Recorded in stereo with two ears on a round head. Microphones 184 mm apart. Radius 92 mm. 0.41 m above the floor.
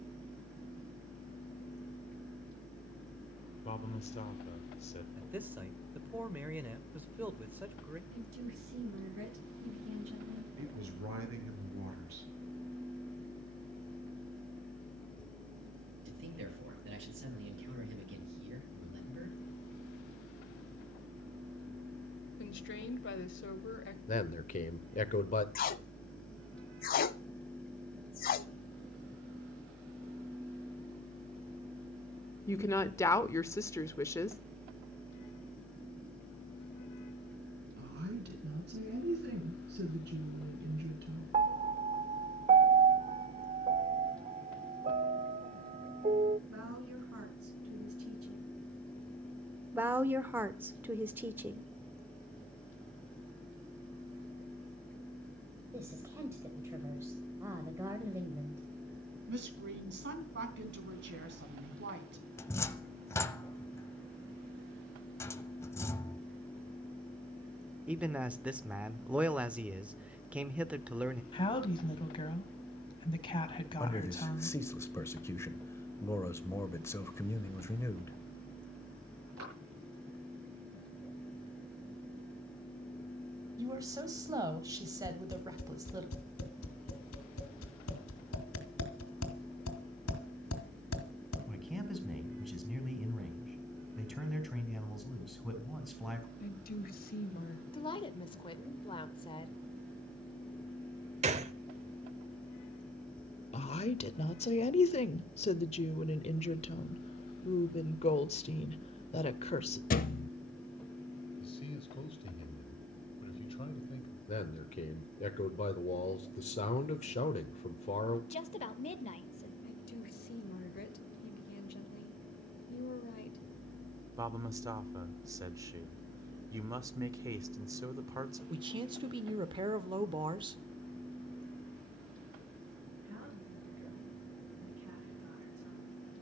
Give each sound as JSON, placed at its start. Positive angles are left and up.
{"t": 3.6, "sound": "a man speaking", "side_deg": 30, "distance_m": 1.2}
{"t": 5.2, "sound": "a man speaking", "side_deg": -10, "distance_m": 1.3}
{"t": 8.1, "sound": "a woman speaking", "side_deg": -70, "distance_m": 6.0}
{"t": 10.6, "sound": "a man speaking", "side_deg": -80, "distance_m": 6.0}
{"t": 16.1, "sound": "a man speaking", "side_deg": -65, "distance_m": 7.0}
{"t": 22.4, "sound": "a woman speaking", "side_deg": 60, "distance_m": 1.7}
{"t": 24.1, "sound": "a man speaking", "side_deg": 40, "distance_m": 1.3}
{"t": 25.6, "sound": "tape being pulled", "side_deg": 45, "distance_m": 0.7}
{"t": 32.5, "sound": "a woman speaking", "side_deg": 15, "distance_m": 0.9}
{"t": 37.8, "sound": "a woman speaking", "side_deg": -55, "distance_m": 4.0}
{"t": 41.3, "sound": "a piano", "side_deg": -30, "distance_m": 0.6}
{"t": 46.5, "sound": "a woman speaking", "side_deg": -75, "distance_m": 6.0}
{"t": 49.7, "sound": "a woman speaking", "side_deg": -10, "distance_m": 1.0}
{"t": 55.7, "sound": "a woman speaking", "side_deg": -15, "distance_m": 2.5}
{"t": 59.3, "sound": "a woman speaking", "side_deg": -55, "distance_m": 4.0}
{"t": 62.4, "sound": "a cupboard door", "side_deg": 15, "distance_m": 1.0}
{"t": 67.9, "sound": "a man speaking", "side_deg": -5, "distance_m": 0.8}
{"t": 71.3, "sound": "a woman speaking", "side_deg": 25, "distance_m": 2.0}
{"t": 73.8, "sound": "a man speaking", "side_deg": 15, "distance_m": 1.4}
{"t": 79.4, "sound": "a clap", "side_deg": -80, "distance_m": 6.5}
{"t": 83.6, "sound": "a woman speaking", "side_deg": -15, "distance_m": 2.5}
{"t": 85.0, "sound": "tapping", "side_deg": 80, "distance_m": 3.5}
{"t": 91.5, "sound": "a man speaking", "side_deg": -5, "distance_m": 2.5}
{"t": 96.4, "sound": "a woman speaking", "side_deg": 45, "distance_m": 2.0}
{"t": 97.7, "sound": "a woman speaking", "side_deg": 25, "distance_m": 1.5}
{"t": 101.2, "sound": "a gunshot", "side_deg": -35, "distance_m": 1.0}
{"t": 103.5, "sound": "a woman speaking", "side_deg": 30, "distance_m": 1.1}
{"t": 109.9, "sound": "a thud", "side_deg": 45, "distance_m": 0.7}
{"t": 111.4, "sound": "a man speaking", "side_deg": 30, "distance_m": 2.0}
{"t": 114.3, "sound": "a man speaking", "side_deg": 35, "distance_m": 1.3}
{"t": 118.3, "sound": "a woman speaking", "side_deg": 30, "distance_m": 1.2}
{"t": 119.6, "sound": "a woman speaking", "side_deg": 50, "distance_m": 1.3}
{"t": 124.2, "sound": "a man speaking", "side_deg": -15, "distance_m": 0.9}
{"t": 128.5, "sound": "a man speaking", "side_deg": -25, "distance_m": 0.8}
{"t": 133.0, "sound": "a woman speaking", "side_deg": -80, "distance_m": 7.0}